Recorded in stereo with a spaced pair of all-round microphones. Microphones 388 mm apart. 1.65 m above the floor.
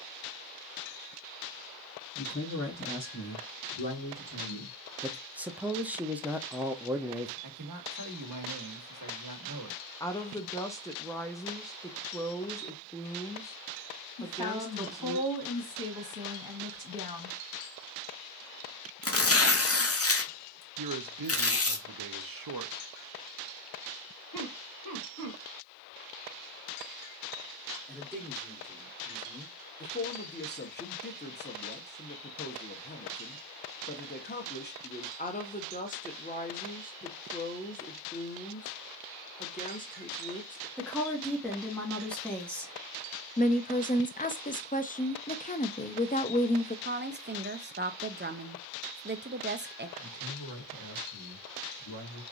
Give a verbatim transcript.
You claim the right to ask me. Do I need to tell you? But suppose she was not all ordinary. I cannot tell you my name since I do not know it. Out of the dust it rises, it grows, it blooms. He found the hole in the stable ceiling and looked down. You're as busy as the day is short. And a dignity meeting, the form of the assumption differed somewhat from the proposal of Hamilton, but it accomplished with out of the dust it rises, it grows, it blooms, against his lips. The color deepened in my mother's face. Many persons ask this question mechanically without waiting for... Connie's finger stopped the drumming, slid to the desk. I came right to ask you, do I need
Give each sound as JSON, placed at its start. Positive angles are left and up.
{"t": 2.1, "sound": "a man speaking", "side_deg": 25, "distance_m": 1.3}
{"t": 5.0, "sound": "a man speaking", "side_deg": -5, "distance_m": 0.6}
{"t": 7.4, "sound": "a man speaking", "side_deg": -55, "distance_m": 1.2}
{"t": 10.0, "sound": "a woman speaking", "side_deg": 10, "distance_m": 0.6}
{"t": 14.2, "sound": "a woman speaking", "side_deg": 60, "distance_m": 2.5}
{"t": 19.0, "sound": "tearing paper", "side_deg": 35, "distance_m": 0.6}
{"t": 20.8, "sound": "a man speaking", "side_deg": -60, "distance_m": 0.6}
{"t": 24.3, "sound": "laughter", "side_deg": 55, "distance_m": 1.7}
{"t": 27.9, "sound": "a man speaking", "side_deg": 0, "distance_m": 1.5}
{"t": 29.8, "sound": "a man speaking", "side_deg": 25, "distance_m": 0.9}
{"t": 35.2, "sound": "a woman speaking", "side_deg": 20, "distance_m": 0.9}
{"t": 40.8, "sound": "a woman speaking", "side_deg": 5, "distance_m": 1.2}
{"t": 43.4, "sound": "a woman speaking", "side_deg": 20, "distance_m": 0.5}
{"t": 46.9, "sound": "a woman speaking", "side_deg": -25, "distance_m": 0.5}
{"t": 50.0, "sound": "a man speaking", "side_deg": 75, "distance_m": 1.7}